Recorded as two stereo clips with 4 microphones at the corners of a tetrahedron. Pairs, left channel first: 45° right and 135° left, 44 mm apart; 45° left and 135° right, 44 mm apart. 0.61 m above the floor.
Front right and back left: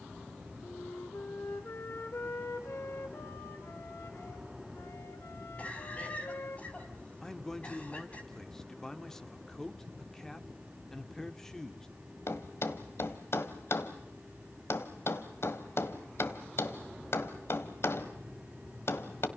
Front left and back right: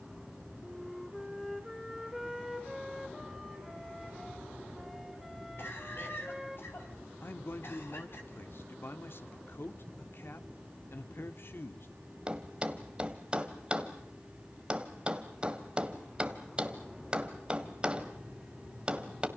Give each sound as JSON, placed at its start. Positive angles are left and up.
{"t": 0.6, "sound": "a flute", "azimuth_deg": -50, "distance_m": 1.8}
{"t": 5.6, "sound": "a cough", "azimuth_deg": 15, "distance_m": 4.5}
{"t": 7.2, "sound": "a man speaking", "azimuth_deg": 35, "distance_m": 1.1}
{"t": 12.3, "sound": "a thud", "azimuth_deg": -70, "distance_m": 1.4}